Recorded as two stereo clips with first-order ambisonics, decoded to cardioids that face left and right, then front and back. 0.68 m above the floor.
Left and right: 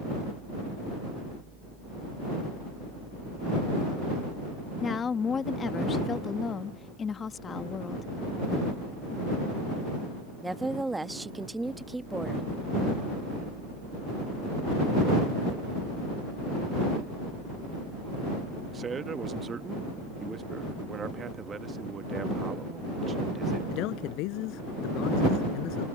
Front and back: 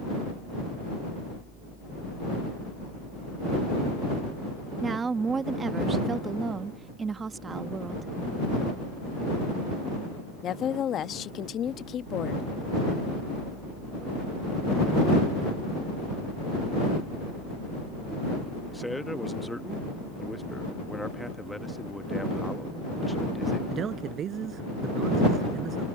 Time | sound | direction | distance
4.8 | a woman speaking | 130° left | ?
10.4 | a woman speaking | 15° right | ?
18.7 | a man speaking | 80° right | ?
23.7 | a man speaking | 120° left | ?